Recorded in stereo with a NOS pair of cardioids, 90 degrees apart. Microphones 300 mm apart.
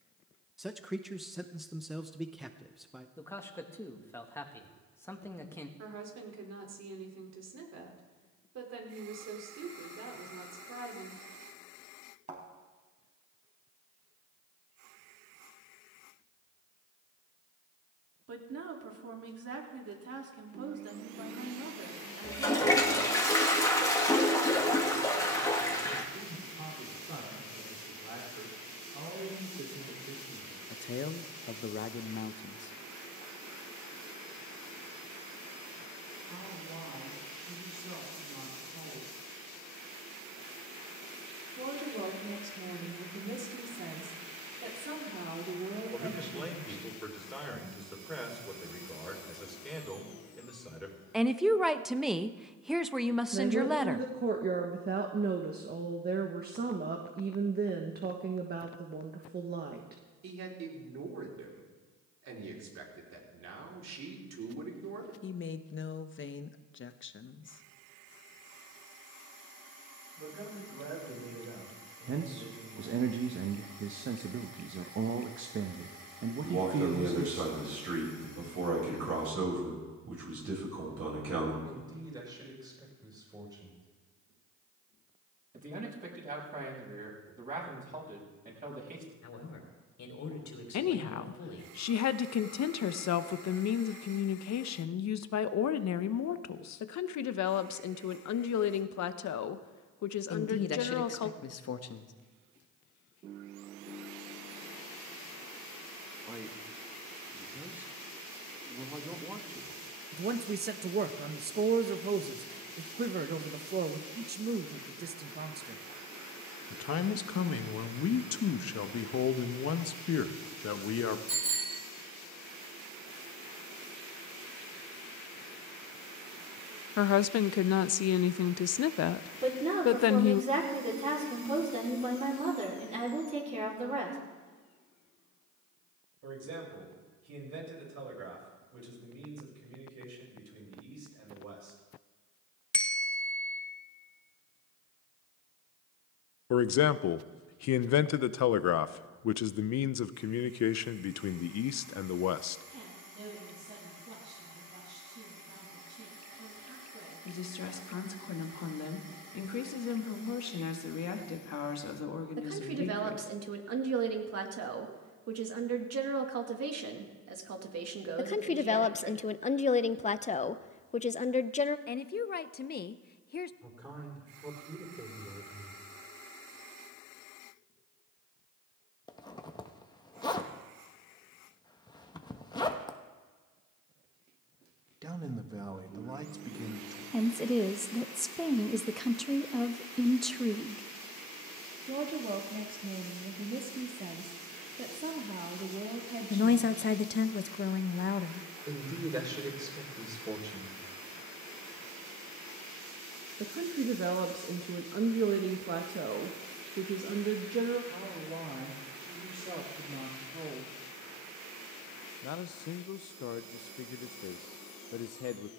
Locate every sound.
0.6 s a man speaking: straight ahead, 0.8 m
3.2 s a man speaking: 10° left, 2.0 m
5.8 s a woman speaking: 60° right, 3 m
12.3 s a thud: 25° right, 4 m
18.3 s a woman speaking: 50° right, 3 m
22.2 s a toilet flushing: 10° left, 2.5 m
26.1 s a man speaking: 45° right, 3.5 m
30.7 s a man speaking: 40° left, 0.8 m
36.3 s a woman speaking: 65° right, 8.5 m
41.5 s a woman speaking: 40° right, 4 m
45.9 s a man speaking: straight ahead, 4 m
51.1 s a woman speaking: straight ahead, 0.8 m
53.3 s a woman speaking: 35° right, 1.4 m
60.2 s a man speaking: 60° right, 4.5 m
65.2 s a woman speaking: 40° left, 0.9 m
70.2 s a man speaking: 60° right, 6.5 m
72.1 s a man speaking: 40° right, 0.9 m
76.4 s a man speaking: 50° right, 7 m
81.7 s a man speaking: 15° right, 5 m
85.5 s a man speaking: 30° right, 6.5 m
89.2 s a man speaking: 65° left, 4 m
90.7 s a woman speaking: 60° left, 0.9 m
96.8 s a woman speaking: 70° left, 0.9 m
100.3 s a man speaking: 55° left, 1.2 m
106.2 s a man speaking: 5° right, 2 m
110.1 s a man speaking: 35° right, 1.2 m
116.7 s a man speaking: 50° left, 1.1 m
121.3 s a bicycle bell: 45° right, 5.5 m
127.0 s a woman speaking: 60° left, 0.5 m
129.4 s a woman speaking: 25° right, 4 m
136.2 s a man speaking: 60° right, 7.5 m
142.7 s a bell: 5° left, 2.5 m
146.5 s a man speaking: 65° left, 0.6 m
152.7 s a woman speaking: 40° right, 7.5 m
157.2 s a woman speaking: 65° left, 1.8 m
162.4 s a woman speaking: 55° right, 2 m
168.2 s a woman speaking: 25° left, 0.6 m
171.9 s a woman speaking: 35° left, 0.6 m
173.6 s a man speaking: 10° right, 5 m
179.1 s a zipper: 15° left, 1.1 m
185.0 s a man speaking: 15° right, 1.5 m
187.1 s a woman speaking: straight ahead, 1.0 m
191.9 s a woman speaking: 30° right, 1.8 m
196.3 s a woman speaking: 35° left, 0.8 m
198.7 s a man speaking: 10° right, 4 m
203.4 s a woman speaking: 40° right, 1.1 m
207.9 s a woman speaking: 25° right, 3 m
212.2 s a man speaking: 55° left, 0.5 m